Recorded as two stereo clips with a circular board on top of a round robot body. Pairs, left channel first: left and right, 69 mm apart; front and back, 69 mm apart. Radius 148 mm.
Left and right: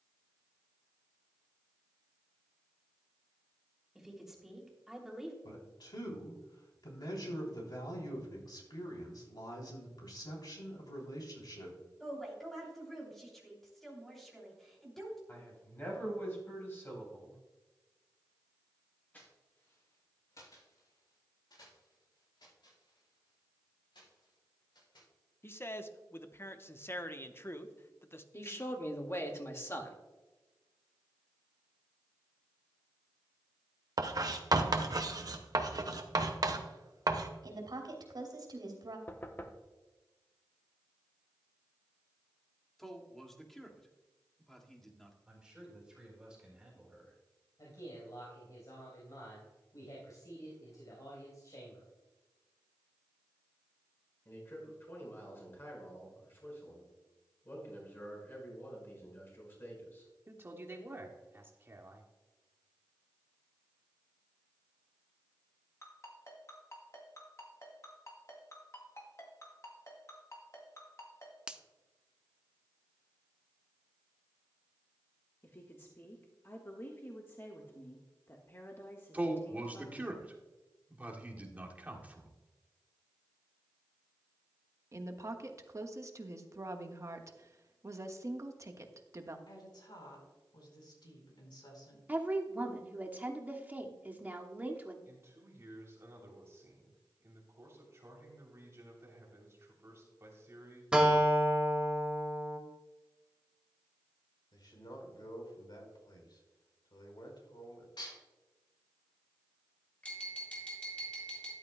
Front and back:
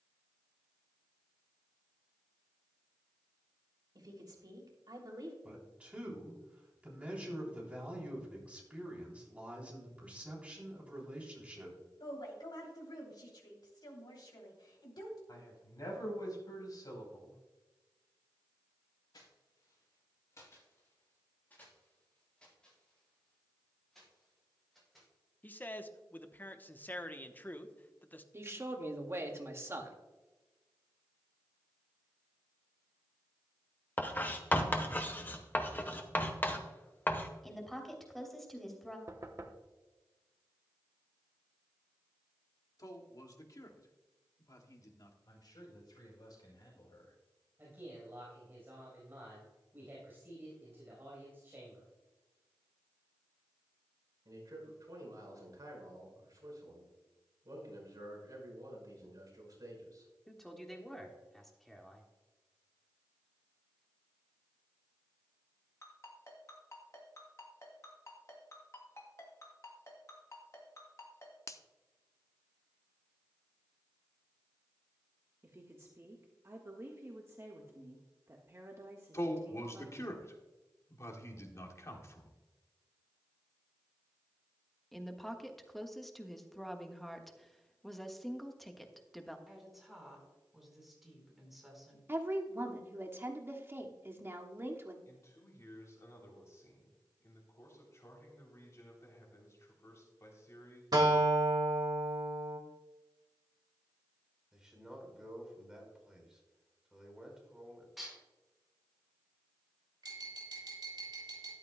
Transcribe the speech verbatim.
But two, the measure of the value of an experience lies in the perception of relationship. I have never whispered a syllable. He says, with apparent sincerity and truth, that the He showed me the way to my son. In the pocket closest to his throat. So was the curate. But he did not. I'm sure the three of us can handle her. Again, locking his arm in mine, we had proceeded into the audience chamber. In a trip of twenty miles in Tyrol of Switzerland, one can observe every one of these industrial stages. Who told you they were? Asked Caroline. If he could speak, I believe he would say with me that paradise is So attained was by the curate. But he did not count for me. In the pocket closest to his throbbing heart was a single ticket to Bel. At its heart was this deep, incessant. Every woman who attended the fete is now linked with. In two years another was seen. In the course of charting the region of the heavens traversed by Sirius. They should not go from that place till they went home.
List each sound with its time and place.
4.0 s a woman speaking: 175° right, 2.5 m
5.4 s a man speaking: 110° left, 3.5 m
12.0 s a woman speaking: 5° left, 3 m
15.3 s a man speaking: 30° left, 5 m
19.1 s footsteps: 25° left, 4.5 m; by 25.1 s 90° left, 10 m
25.4 s a man speaking: 50° left, 1.0 m
28.3 s a man speaking: 135° left, 1.8 m
34.0 s writing: 65° right, 1.1 m
37.4 s a woman speaking: 85° right, 3.5 m
39.1 s knocking: 145° left, 1.1 m
42.8 s a man speaking: 5° left, 1.9 m
45.2 s a man speaking: 15° right, 4.5 m
47.6 s a man speaking: 125° left, 4 m
54.2 s a man speaking: 145° left, 5 m
60.3 s a man speaking: 85° right, 1.6 m
65.8 s a ringtone: 45° left, 2.5 m
71.5 s a finger snap: 20° right, 0.8 m
75.4 s a woman speaking: 140° left, 1.4 m
79.1 s a man speaking: 30° right, 1.8 m
84.9 s a woman speaking: 90° right, 1.3 m
89.5 s a woman speaking: 90° left, 4 m
92.1 s a woman speaking: 145° right, 1.6 m
95.0 s a man speaking: 45° right, 3 m
100.9 s a guitar: 165° right, 1.9 m
104.5 s a man speaking: 100° left, 4 m
108.0 s dishes clattering: 90° left, 5 m
110.0 s tapping: 160° left, 6 m